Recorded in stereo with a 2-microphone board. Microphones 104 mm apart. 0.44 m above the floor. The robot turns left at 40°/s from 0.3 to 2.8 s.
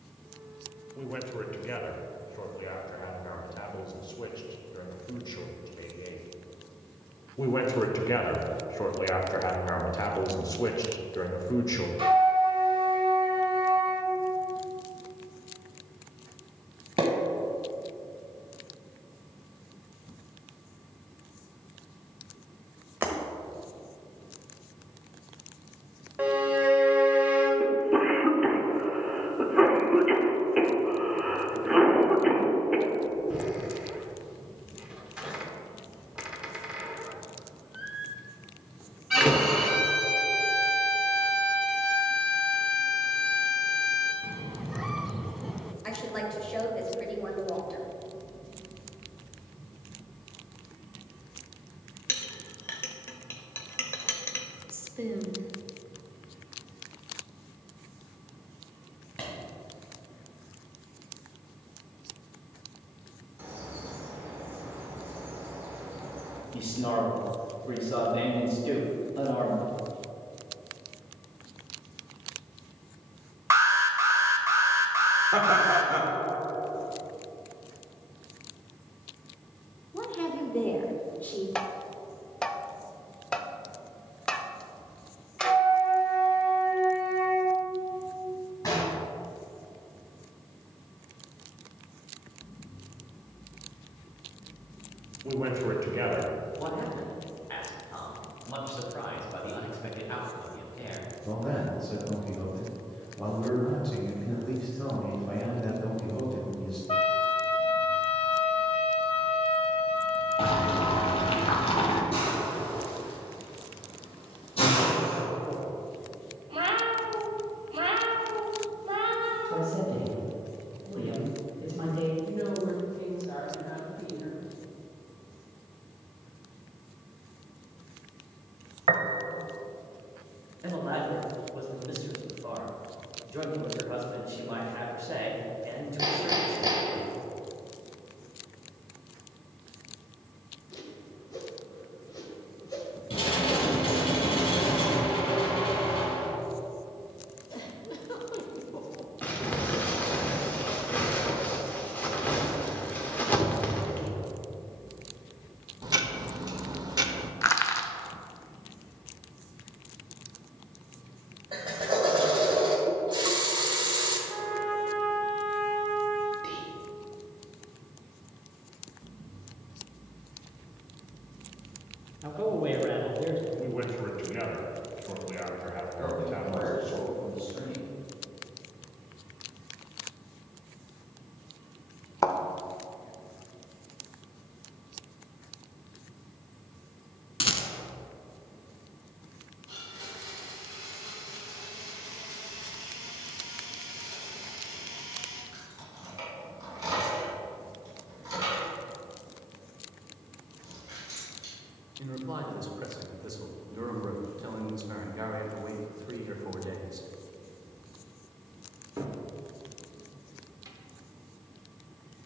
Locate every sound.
0.9 s a man speaking: straight behind, 1.1 m; by 6.3 s 110° left, 1.1 m
7.4 s a man speaking: 35° left (ahead or behind), 0.9 m
12.0 s a flute: 55° right (ahead or behind), 1.2 m
17.0 s a pop: 60° right (ahead or behind), 1.2 m
23.0 s breaking glass: 20° right (ahead or behind), 1.0 m
26.2 s a violin: 15° right (ahead or behind), 0.9 m
27.6 s a cough: 5° right (ahead or behind), 1.1 m
33.3 s a door slam: 10° right (ahead or behind), 0.9 m
39.1 s a violin: centre (ahead or behind), 2.5 m
44.2 s a squeak: 5° right (ahead or behind), 0.5 m
45.8 s a woman speaking: 5° left (ahead or behind), 1.5 m
52.1 s a clink: 25° left (ahead or behind), 0.7 m
54.7 s a woman speaking: 20° right (ahead or behind), 0.9 m
59.2 s a clap: 10° left (ahead or behind), 2.5 m
63.4 s a bird: 20° right (ahead or behind), 1.5 m
66.5 s a man speaking: 70° left (ahead or behind), 3 m
73.5 s an alarm: 30° right (ahead or behind), 0.8 m
75.3 s laughter: 30° right (ahead or behind), 1.3 m
79.9 s a woman speaking: 15° left (ahead or behind), 1.0 m
81.5 s tapping: 10° left (ahead or behind), 0.5 m
85.4 s a flute: centre (ahead or behind), 2 m
88.6 s knocking: 35° left (ahead or behind), 2.5 m
95.2 s a man speaking: 30° right (ahead or behind), 1.5 m
96.6 s a man speaking: 25° left (ahead or behind), 2.5 m
101.2 s a man speaking: 5° left (ahead or behind), 2.5 m
106.9 s a trumpet: 65° left (ahead or behind), 0.6 m
110.4 s boiling: 65° left (ahead or behind), 1.0 m
112.1 s a hiss: 65° left (ahead or behind), 3 m
116.5 s a cat meowing: 60° right (ahead or behind), 1.0 m
119.5 s a man speaking: 45° right (ahead or behind), 2.5 m
122.2 s a woman speaking: 30° left (ahead or behind), 2.5 m
128.9 s a piano: 80° right, 0.7 m
130.6 s a man speaking: 30° right (ahead or behind), 2.0 m
136.0 s hammering: 40° right (ahead or behind), 1.4 m
140.7 s a whoosh: 40° left (ahead or behind), 1.4 m
143.1 s dishes clattering: 65° left (ahead or behind), 2 m
147.5 s a giggle: 45° left (ahead or behind), 0.9 m
149.2 s crumpling: 15° left (ahead or behind), 1.1 m
155.8 s ticking: 40° right (ahead or behind), 0.6 m
157.4 s crushing: 25° left (ahead or behind), 0.6 m
161.5 s a drill: 55° right (ahead or behind), 1.8 m
162.9 s a running tap: 45° right (ahead or behind), 0.9 m
164.3 s a trumpet: 5° right (ahead or behind), 1.1 m
166.4 s whispering: 5° left (ahead or behind), 1.1 m
172.2 s a man speaking: 15° right (ahead or behind), 1.1 m
173.6 s a man speaking: centre (ahead or behind), 2.5 m
176.0 s a man speaking: 20° right (ahead or behind), 2.5 m
182.2 s a thud: 30° left (ahead or behind), 0.6 m
187.4 s a rattle: 65° left (ahead or behind), 0.6 m
189.7 s a blender: 40° right (ahead or behind), 2.5 m
195.5 s keys jangling: 35° right (ahead or behind), 3 m
202.0 s a man speaking: 40° right (ahead or behind), 1.1 m
209.0 s a cupboard door: 35° right (ahead or behind), 1.0 m